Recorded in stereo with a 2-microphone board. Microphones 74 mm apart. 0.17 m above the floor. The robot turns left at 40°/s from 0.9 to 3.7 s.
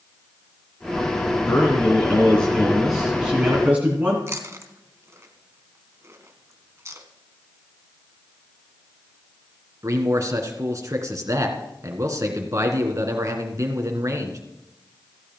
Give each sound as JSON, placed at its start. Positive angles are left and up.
{"t": 1.5, "sound": "a man speaking", "azimuth_deg": 55, "distance_m": 2.0}
{"t": 4.3, "sound": "chewing", "side_deg": -40, "distance_m": 1.3}
{"t": 9.8, "sound": "a man speaking", "side_deg": -45, "distance_m": 2.0}